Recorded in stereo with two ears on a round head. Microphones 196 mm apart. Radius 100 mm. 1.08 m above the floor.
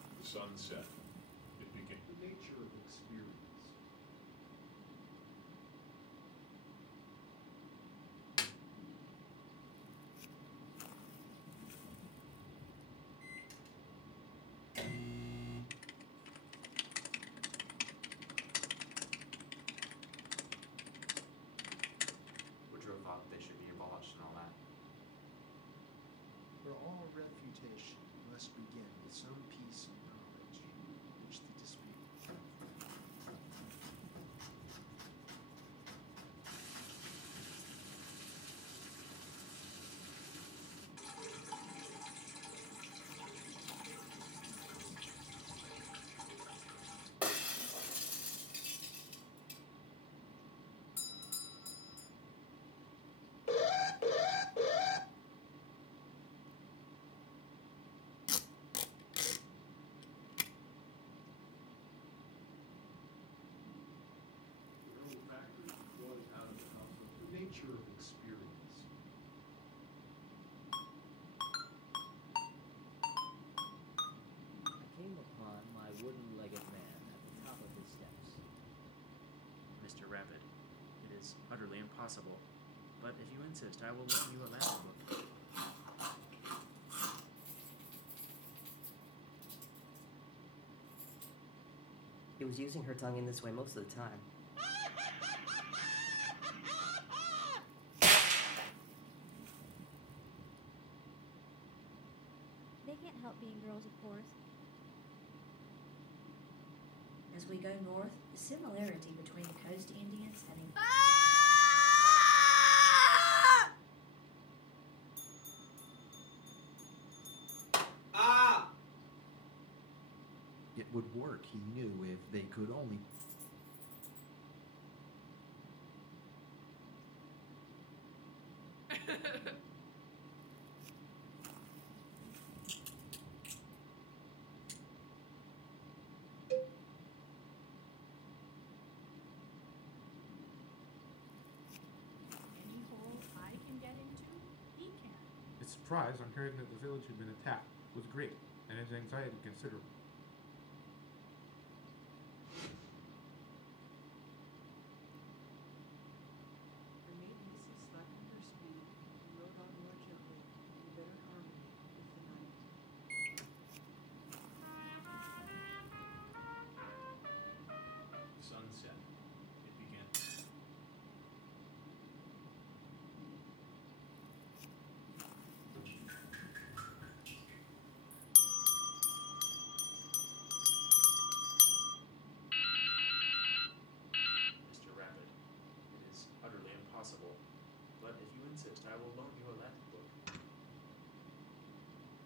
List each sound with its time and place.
0.2 s a man speaking: 30° right (ahead or behind), 3.5 m
2.0 s a man speaking: 80° right, 5.5 m
8.4 s a snare drum: 20° left (ahead or behind), 0.7 m
13.2 s a microwave: 40° right (ahead or behind), 5 m
15.7 s writing: 40° left (ahead or behind), 0.6 m
22.7 s a man speaking: 80° right, 3 m
26.6 s a man speaking: 55° right (ahead or behind), 1.0 m
32.2 s chopping: 60° right (ahead or behind), 8 m
36.4 s boiling: 85° right, 6.5 m
41.0 s dripping: centre (ahead or behind), 1.8 m
47.2 s breaking glass: 5° right (ahead or behind), 2.5 m
51.0 s a doorbell: 10° left (ahead or behind), 1.4 m
53.5 s an alarm: 30° left (ahead or behind), 1.2 m
58.3 s tape being pulled: 20° left (ahead or behind), 0.5 m
64.9 s a man speaking: 80° right, 2.5 m
67.2 s a man speaking: 80° right, 6.5 m
70.7 s a ringtone: 20° left (ahead or behind), 1.3 m
74.8 s a man speaking: 40° right (ahead or behind), 0.7 m
79.8 s a man speaking: 55° right (ahead or behind), 0.8 m
84.1 s chewing: 70° right (ahead or behind), 3 m
87.4 s keys jangling: 60° right (ahead or behind), 7 m
92.4 s a man speaking: 10° left (ahead or behind), 1.1 m
94.6 s laughter: 30° right (ahead or behind), 0.8 m
98.0 s a gunshot: 35° right (ahead or behind), 0.8 m
102.8 s a woman speaking: 5° right (ahead or behind), 0.5 m
107.3 s a woman speaking: 45° right (ahead or behind), 3 m
110.8 s a shout: 55° left (ahead or behind), 0.8 m
115.2 s a bell: 50° right (ahead or behind), 3.5 m
117.7 s a scream: 45° right (ahead or behind), 5 m
120.8 s a man speaking: 60° right (ahead or behind), 0.9 m
123.1 s a dropped coin: 80° right, 7 m
128.9 s laughter: 50° right (ahead or behind), 1.1 m
132.6 s a crack: 75° right (ahead or behind), 7.5 m
136.5 s a cowbell: 30° right (ahead or behind), 1.3 m
142.6 s a woman speaking: 50° right (ahead or behind), 1.3 m
145.6 s a man speaking: 50° left (ahead or behind), 1.0 m
152.4 s a whoosh: 80° right, 3 m
157.1 s a woman speaking: 70° right (ahead or behind), 2 m
163.1 s a microwave: 35° right (ahead or behind), 0.7 m
164.6 s a trumpet: 70° right (ahead or behind), 3.5 m
168.3 s a man speaking: 50° right (ahead or behind), 4 m
170.1 s dishes clattering: 50° right (ahead or behind), 0.5 m
175.7 s dripping: 60° right (ahead or behind), 1.8 m
178.3 s a bell: 45° left (ahead or behind), 1.0 m
182.5 s dripping: 5° left (ahead or behind), 0.6 m
184.6 s a man speaking: 30° right (ahead or behind), 3 m
190.3 s snoring: 35° right (ahead or behind), 1.4 m